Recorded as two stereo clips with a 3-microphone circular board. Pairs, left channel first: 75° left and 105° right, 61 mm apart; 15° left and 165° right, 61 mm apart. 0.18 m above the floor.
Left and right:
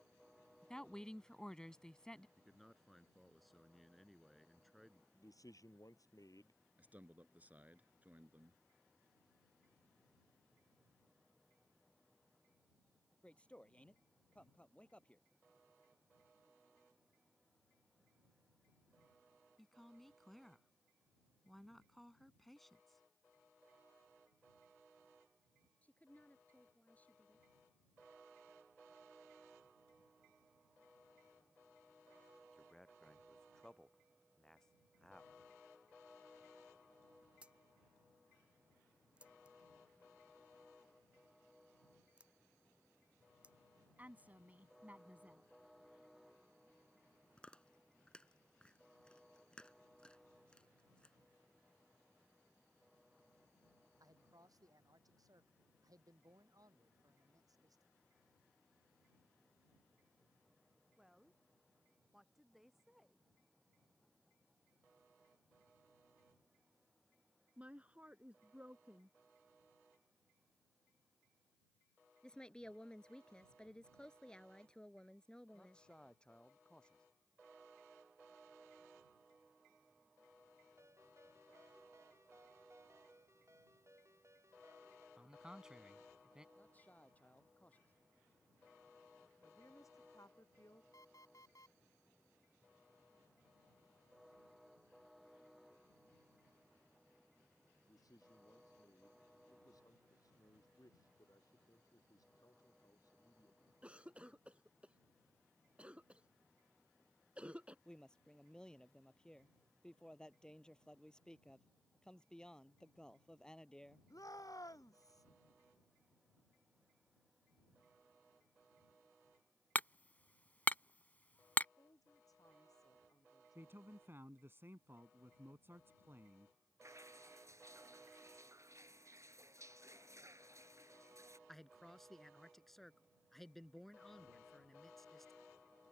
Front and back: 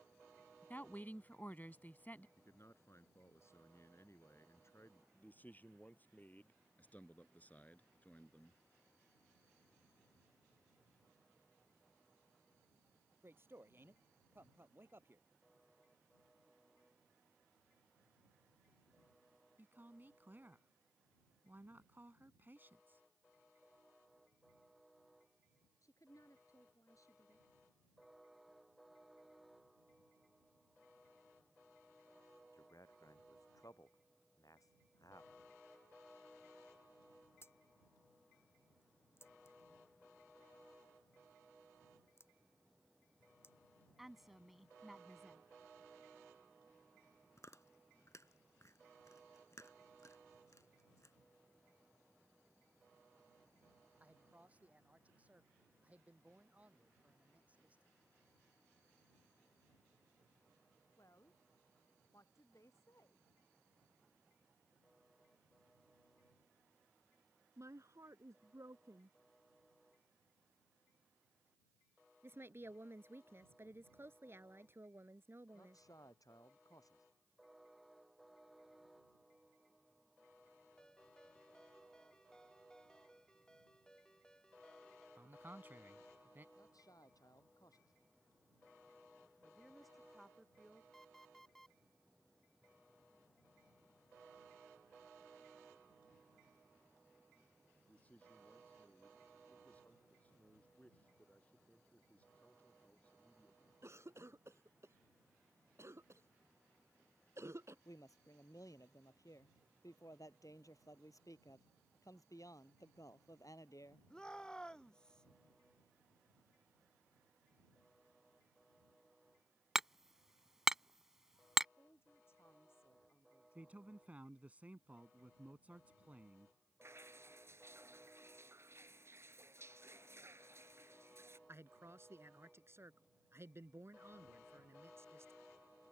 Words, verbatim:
Without waiting for orders, they set... He could not find fault with Sonia in any way and tried... Decision once made. I stumbled up the side, joined them. Great story, ain't it? Come, come, wake up here. You call me Clara. Why not call her Patience? She could not have told why she did it. Mister Gradgrind was troubled and asked how. Answer me, mademoiselle. I had crossed the Antarctic Circle. I had been borne onward for an immense distance. Well, what did they say? My heart is broken. This might be a woman's weakness, but it is closely allied to a woman's nobleness. Not shy, child. Cautious. On the contrary, they... Not shy, child. Cautious. My dear Mister Copperfield... Decision was made. It was unfortunately wish that I should enter his counter house immediately. We must bring a million of them up here before that danger flood we speak of comes beyond the Gulf of Anadir. Loose! Beethoven found the same fault with Mozart's playing. I had crossed the Antarctic Circle. I had been borne onward for an immense distance.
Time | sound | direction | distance
0.6 | a woman speaking | 10° left | ?
2.4 | a man speaking | 10° right | ?
5.1 | a man speaking | 75° left | ?
6.8 | a man speaking | 45° right | ?
13.2 | a man speaking | 145° left | ?
19.6 | a woman speaking | 160° left | ?
25.8 | a woman speaking | 15° left | ?
32.5 | a man speaking | 5° right | ?
37.4 | a crack | 35° right | ?
44.0 | a woman speaking | 85° right | ?
47.4 | chewing | 5° left | ?
54.0 | a man speaking | 100° right | ?
61.0 | a woman speaking | 20° right | ?
67.6 | a woman speaking | 170° right | ?
72.2 | a woman speaking | 150° left | ?
75.5 | a man speaking | straight ahead | ?
80.8 | a ringtone | 65° right | ?
85.2 | a man speaking | 175° right | ?
86.5 | a man speaking | 10° left | ?
89.4 | a woman speaking | 105° left | ?
90.9 | an alarm clock | 100° left | ?
97.8 | a man speaking | 80° left | ?
103.8 | a cough | 170° right | ?
107.8 | a woman speaking | straight ahead | ?
114.1 | a shout | 90° left | ?
119.8 | hammering | 115° left | ?
121.8 | a woman speaking | 60° left | ?
123.5 | a man speaking | 115° right | ?
126.8 | dripping | 130° right | ?
131.5 | a man speaking | 160° left | ?